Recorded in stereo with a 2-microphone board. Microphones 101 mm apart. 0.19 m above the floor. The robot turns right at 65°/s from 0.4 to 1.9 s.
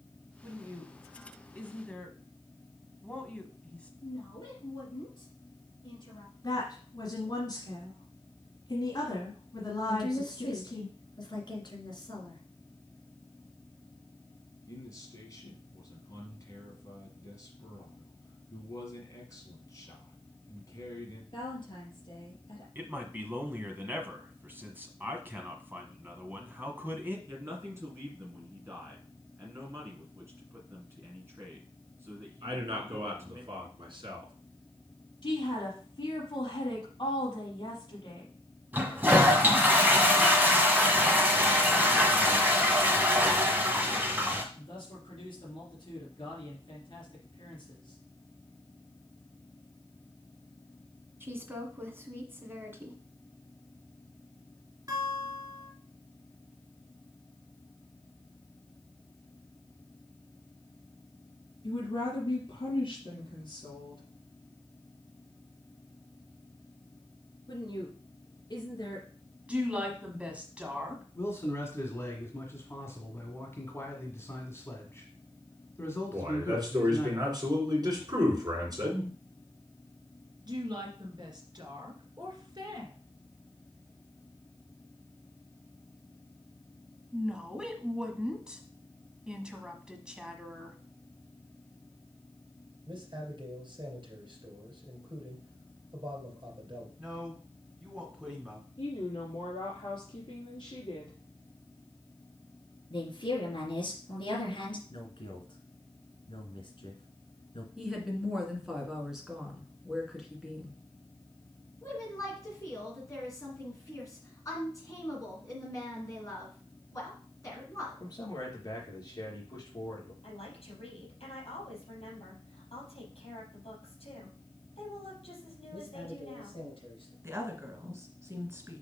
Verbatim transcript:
Couldn't you? Isn't there? Won't you? He's... No, it wouldn't. Interrupt. That was in one scale. In the other were the lives of sixteen. It was like entering a cellar. In the station was an unterrified desperado who was an excellent shot and carried in Valentine's Day. At a it might be lonelier than ever, for since I cannot find another one, how could it? He had nothing to leave them when he died, and no money with which to put them to any trade, so that he I do not go out to the fog myself. She had a fearful headache all day yesterday. Thus were produced a multitude of gaudy and fantastic appearances. She spoke with sweet severity. You would rather be punished than consoled. Wouldn't you? Isn't there... Do you like them best dark? Wilson rested his leg as much as possible by walking quietly beside the sledge. The result Why, that story's been absolutely disproved, Fran said. Do you like them best dark or fair? No, it wouldn't, interrupted Chatterer. Miss Abigail's sanitary stores, including a bottle of Abadel. No, you won't put him up. He knew no more about housekeeping than she did. The inferior man is, on the other hand... No guilt, no mischief, no... He had been more than five hours gone. Where could he be? Women like to feel that there is something fierce, untamable in the man they love. Well, there it was. From somewhere at the back of the shed, he pushed forward a book. I like to read, and I always remember. I'll take care of the books, too. They will look just as new Miss as they Abigail do now. The other girls seemed speechless.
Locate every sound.
0.4 s a woman speaking: 15° left (ahead or behind), 1.0 m
4.0 s a woman speaking: 50° left (ahead or behind), 3.5 m
6.4 s a woman speaking: 45° left (ahead or behind), 1.5 m
9.9 s a woman speaking: 50° left (ahead or behind), 2.5 m
14.7 s a man speaking: 35° left (ahead or behind), 4 m
21.3 s a woman speaking: 50° left (ahead or behind), 3.5 m
22.8 s a man speaking: 20° right (ahead or behind), 1.3 m
27.3 s a man speaking: 25° right (ahead or behind), 1.9 m
32.4 s a man speaking: 55° right (ahead or behind), 1.9 m
35.2 s a woman speaking: 50° left (ahead or behind), 5 m
38.7 s a toilet flushing: 20° right (ahead or behind), 1.5 m
44.5 s a man speaking: 55° left (ahead or behind), 3 m
51.2 s a woman speaking: 20° right (ahead or behind), 1.7 m
54.9 s a guitar: 35° right (ahead or behind), 2.0 m
61.6 s a woman speaking: 45° left (ahead or behind), 4 m
67.5 s a woman speaking: 40° left (ahead or behind), 3 m
69.5 s a woman speaking: 15° right (ahead or behind), 1.6 m
71.2 s a man speaking: 25° left (ahead or behind), 1.5 m
76.1 s a man speaking: 40° right (ahead or behind), 3 m
80.5 s a woman speaking: 45° right (ahead or behind), 2 m
87.1 s a woman speaking: 10° right (ahead or behind), 1.2 m
92.9 s a man speaking: 50° right (ahead or behind), 3 m
97.0 s a man speaking: 10° right (ahead or behind), 1.7 m
98.8 s a woman speaking: 50° left (ahead or behind), 4.5 m
102.9 s a woman speaking: 50° left (ahead or behind), 3 m
104.9 s a man speaking: 55° left (ahead or behind), 2.5 m
107.8 s a woman speaking: 5° right (ahead or behind), 2 m
111.8 s a woman speaking: 35° left (ahead or behind), 2.5 m
118.0 s a man speaking: 40° left (ahead or behind), 3.5 m
120.2 s a woman speaking: 75° left (ahead or behind), 4.5 m
125.7 s a man speaking: 65° left (ahead or behind), 4 m
127.2 s a woman speaking: 30° right (ahead or behind), 1.7 m